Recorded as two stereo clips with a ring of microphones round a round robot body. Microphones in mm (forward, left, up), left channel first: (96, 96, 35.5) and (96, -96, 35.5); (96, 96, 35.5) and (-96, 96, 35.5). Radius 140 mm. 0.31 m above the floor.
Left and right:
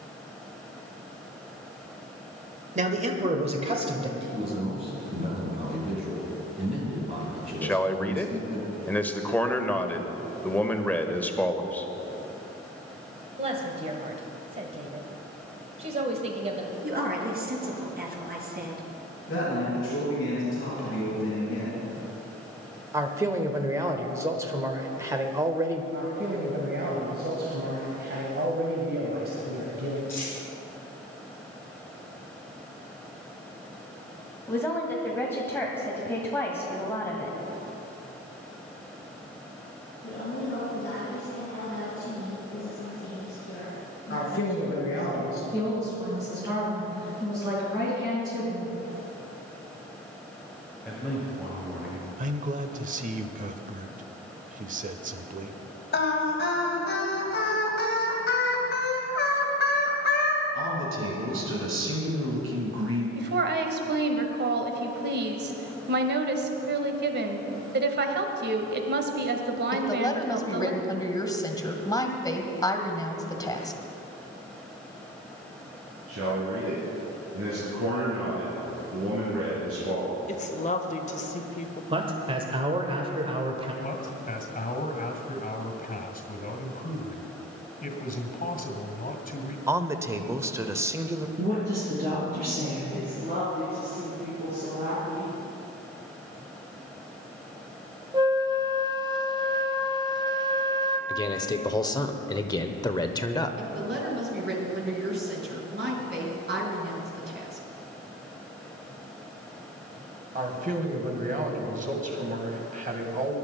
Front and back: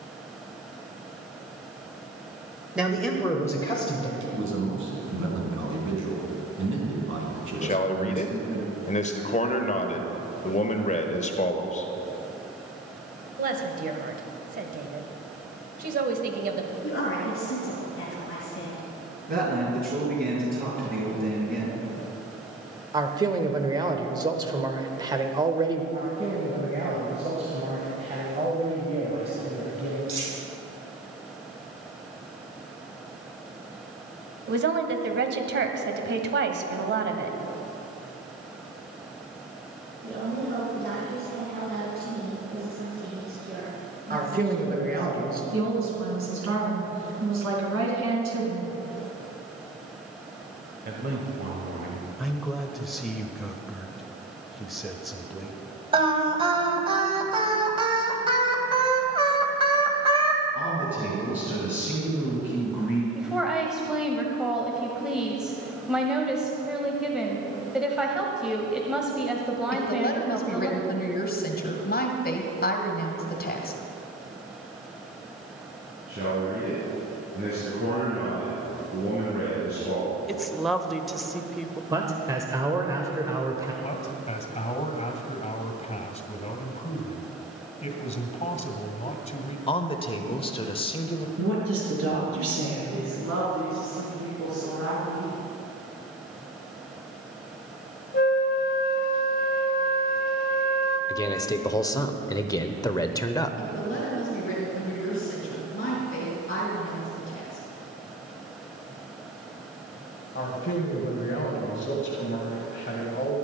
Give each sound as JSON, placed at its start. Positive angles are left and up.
{"t": 2.8, "sound": "a man speaking", "azimuth_deg": -100, "distance_m": 1.6}
{"t": 4.2, "sound": "a man speaking", "azimuth_deg": -155, "distance_m": 3.5}
{"t": 7.6, "sound": "a man speaking", "azimuth_deg": 15, "distance_m": 1.4}
{"t": 13.4, "sound": "a woman speaking", "azimuth_deg": -145, "distance_m": 1.4}
{"t": 16.8, "sound": "a woman speaking", "azimuth_deg": -50, "distance_m": 4.0}
{"t": 19.3, "sound": "a man speaking", "azimuth_deg": 140, "distance_m": 5.0}
{"t": 22.9, "sound": "a man speaking", "azimuth_deg": -140, "distance_m": 1.1}
{"t": 25.9, "sound": "a man speaking", "azimuth_deg": -120, "distance_m": 2.0}
{"t": 30.1, "sound": "a dropped coin", "azimuth_deg": 170, "distance_m": 6.0}
{"t": 34.5, "sound": "a woman speaking", "azimuth_deg": 170, "distance_m": 1.7}
{"t": 40.0, "sound": "a woman speaking", "azimuth_deg": 145, "distance_m": 4.5}
{"t": 44.1, "sound": "a man speaking", "azimuth_deg": 140, "distance_m": 4.0}
{"t": 45.5, "sound": "a woman speaking", "azimuth_deg": -165, "distance_m": 4.5}
{"t": 50.9, "sound": "a man speaking", "azimuth_deg": 180, "distance_m": 2.5}
{"t": 52.2, "sound": "a man speaking", "azimuth_deg": -90, "distance_m": 1.0}
{"t": 55.9, "sound": "singing", "azimuth_deg": 120, "distance_m": 2.5}
{"t": 60.5, "sound": "a man speaking", "azimuth_deg": -95, "distance_m": 4.0}
{"t": 63.1, "sound": "a woman speaking", "azimuth_deg": -95, "distance_m": 1.4}
{"t": 69.7, "sound": "a woman speaking", "azimuth_deg": 20, "distance_m": 2.0}
{"t": 76.1, "sound": "a man speaking", "azimuth_deg": -120, "distance_m": 3.5}
{"t": 80.3, "sound": "a woman speaking", "azimuth_deg": 90, "distance_m": 1.5}
{"t": 81.9, "sound": "a man speaking", "azimuth_deg": -120, "distance_m": 1.2}
{"t": 83.8, "sound": "a man speaking", "azimuth_deg": 50, "distance_m": 1.9}
{"t": 89.7, "sound": "a man speaking", "azimuth_deg": -25, "distance_m": 0.9}
{"t": 91.4, "sound": "a woman speaking", "azimuth_deg": -150, "distance_m": 5.0}
{"t": 92.9, "sound": "a woman speaking", "azimuth_deg": -160, "distance_m": 4.0}
{"t": 98.1, "sound": "a flute", "azimuth_deg": -30, "distance_m": 1.6}
{"t": 101.1, "sound": "a man speaking", "azimuth_deg": 45, "distance_m": 0.9}
{"t": 103.6, "sound": "a woman speaking", "azimuth_deg": -60, "distance_m": 4.5}
{"t": 110.3, "sound": "a man speaking", "azimuth_deg": -50, "distance_m": 2.5}